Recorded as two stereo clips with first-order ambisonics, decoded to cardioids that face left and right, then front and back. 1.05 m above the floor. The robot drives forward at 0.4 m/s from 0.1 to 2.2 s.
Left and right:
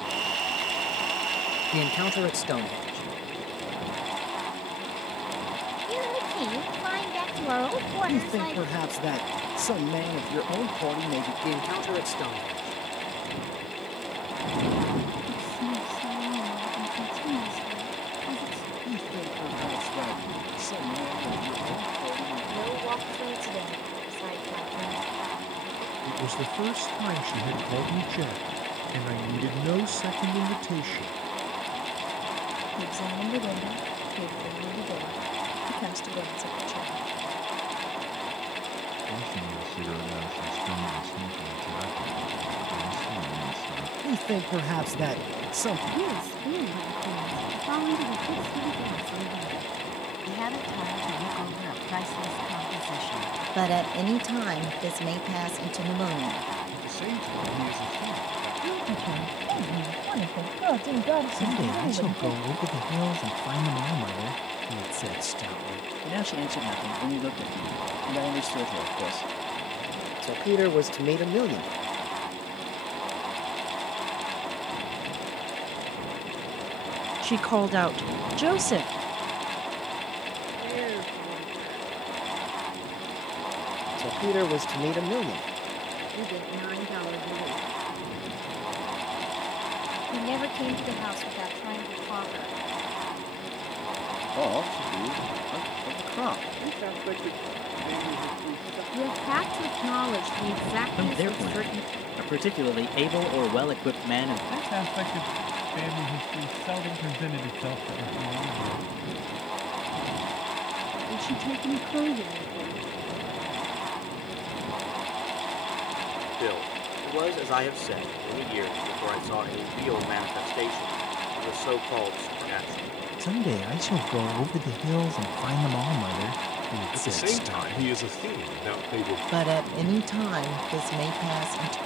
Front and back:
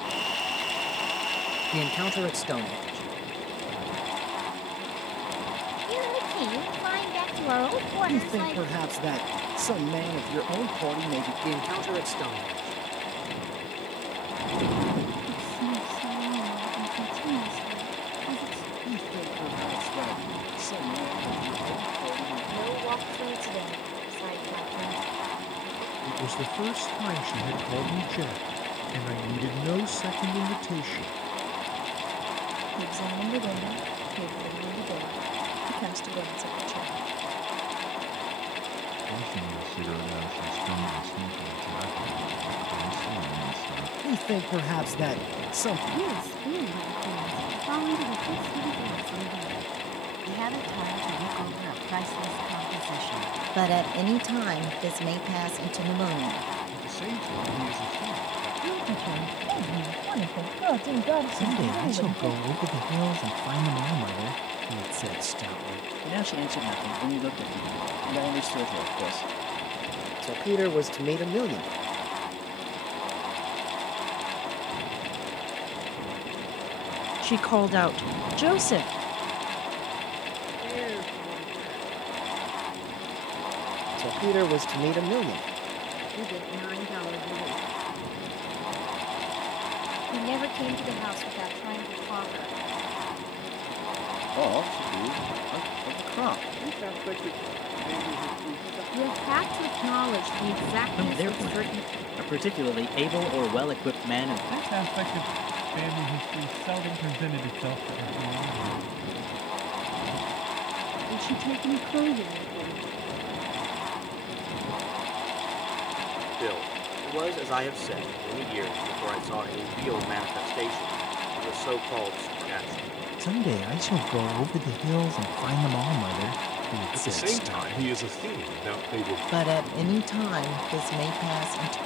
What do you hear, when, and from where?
1.7 s a man speaking: 75° left; by 3.1 s 85° left
5.8 s a woman speaking: straight ahead
8.1 s a man speaking: 130° left
11.4 s a man speaking: 125° left
15.3 s a woman speaking: 155° left
18.9 s a man speaking: 35° left
22.5 s a woman speaking: 145° right
26.1 s a man speaking: 60° right
32.8 s a woman speaking: 140° left
39.1 s a man speaking: 160° right
44.0 s a man speaking: 35° right
45.9 s a woman speaking: 125° right
50.2 s a woman speaking: 150° left
53.5 s a woman speaking: 150° right
56.7 s a man speaking: 85° right
58.6 s a woman speaking: 135° right
61.3 s a man speaking: 150° left
66.0 s a man speaking: 30° left
70.2 s a man speaking: 75° left
77.2 s a woman speaking: 25° right
80.6 s a woman speaking: 70° right
84.0 s a man speaking: 170° left
86.2 s a woman speaking: 65° right
90.1 s a woman speaking: 35° left
94.2 s a man speaking: 10° left
96.6 s a man speaking: 85° right
98.9 s a woman speaking: 20° left
101.0 s a man speaking: 60° left
104.5 s a man speaking: 150° left
111.1 s a woman speaking: 165° right
116.4 s a man speaking: 95° left
123.2 s a man speaking: 35° left
126.9 s a man speaking: 115° left
129.3 s a woman speaking: 40° right